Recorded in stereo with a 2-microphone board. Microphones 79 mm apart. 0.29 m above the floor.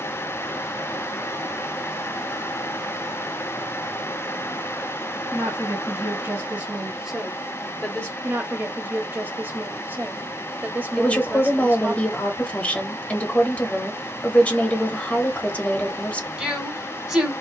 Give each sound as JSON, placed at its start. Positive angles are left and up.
{"t": 5.3, "sound": "a woman speaking", "side_deg": -45, "distance_m": 1.6}
{"t": 8.2, "sound": "a woman speaking", "side_deg": -25, "distance_m": 0.9}
{"t": 11.0, "sound": "a woman speaking", "side_deg": 20, "distance_m": 0.9}
{"t": 16.4, "sound": "a woman speaking", "side_deg": -10, "distance_m": 2.0}